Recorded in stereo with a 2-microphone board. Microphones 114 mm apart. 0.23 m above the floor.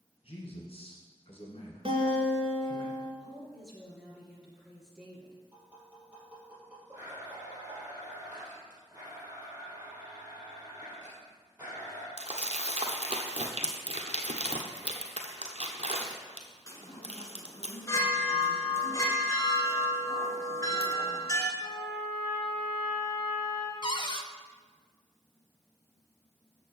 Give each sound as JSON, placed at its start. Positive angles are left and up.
{"t": 0.2, "sound": "a man speaking", "side_deg": 55, "distance_m": 2.5}
{"t": 1.9, "sound": "a guitar", "side_deg": -55, "distance_m": 2.0}
{"t": 3.2, "sound": "a woman speaking", "side_deg": 0, "distance_m": 3.5}
{"t": 5.5, "sound": "tapping", "side_deg": -15, "distance_m": 3.5}
{"t": 6.9, "sound": "a blender", "side_deg": -15, "distance_m": 4.0}
{"t": 12.2, "sound": "crumpling", "side_deg": -65, "distance_m": 1.2}
{"t": 16.7, "sound": "a chime", "side_deg": 30, "distance_m": 1.3}
{"t": 21.6, "sound": "a trumpet", "side_deg": -25, "distance_m": 1.9}
{"t": 23.8, "sound": "a cupboard door", "side_deg": 45, "distance_m": 0.6}